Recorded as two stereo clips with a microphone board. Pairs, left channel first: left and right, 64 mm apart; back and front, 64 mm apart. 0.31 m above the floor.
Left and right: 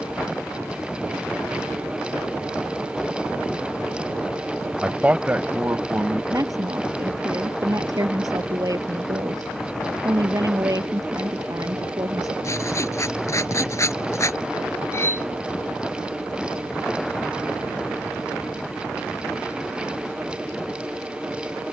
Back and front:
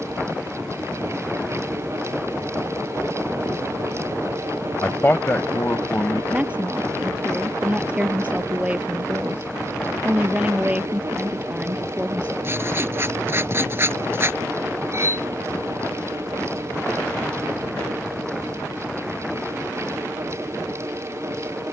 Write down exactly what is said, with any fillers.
I bought that chloroform. Maximo, appeared, did not tear himself away from the village, only running away from time to time to kill himself.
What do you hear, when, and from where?
4.8 s a man speaking: 150° right; by 6.2 s 135° right
6.3 s a woman speaking: 70° right
12.4 s writing: 50° left
14.9 s cutlery clinking: 45° left